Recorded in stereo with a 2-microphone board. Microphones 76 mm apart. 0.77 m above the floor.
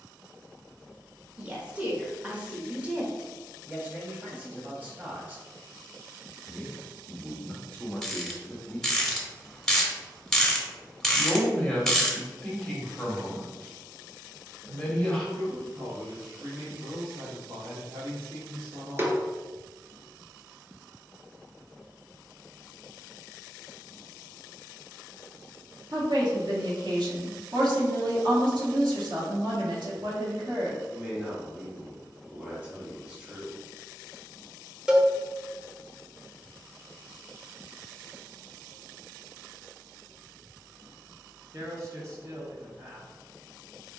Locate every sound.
1.4 s a woman speaking: 15° right (ahead or behind), 1.1 m
3.6 s a man speaking: 20° right (ahead or behind), 1.6 m
6.5 s a man speaking: 15° left (ahead or behind), 1.0 m
8.0 s a rattle: 5° left (ahead or behind), 0.9 m
11.1 s a woman speaking: 10° left (ahead or behind), 1.4 m
15.4 s a man speaking: 60° right (ahead or behind), 1.9 m
19.0 s a snare drum: 30° right (ahead or behind), 0.7 m
25.9 s a woman speaking: 60° right (ahead or behind), 1.9 m
30.9 s a man speaking: 15° right (ahead or behind), 1.8 m
34.9 s a cowbell: 10° right (ahead or behind), 0.6 m
41.5 s a man speaking: 45° right (ahead or behind), 1.1 m